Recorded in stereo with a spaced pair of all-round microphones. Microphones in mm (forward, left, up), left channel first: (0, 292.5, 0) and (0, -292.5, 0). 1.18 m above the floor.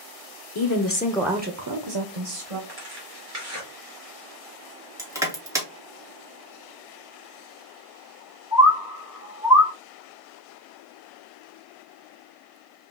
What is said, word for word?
Even the single outer cloak was often struck.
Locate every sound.
0.6 s a woman speaking: 40° left (ahead or behind), 0.9 m; by 2.6 s 65° right (ahead or behind), 1.3 m
2.7 s tearing paper: 80° right, 2.5 m
5.0 s crushing: 5° right (ahead or behind), 1.2 m
8.5 s a bird: 35° left (ahead or behind), 0.7 m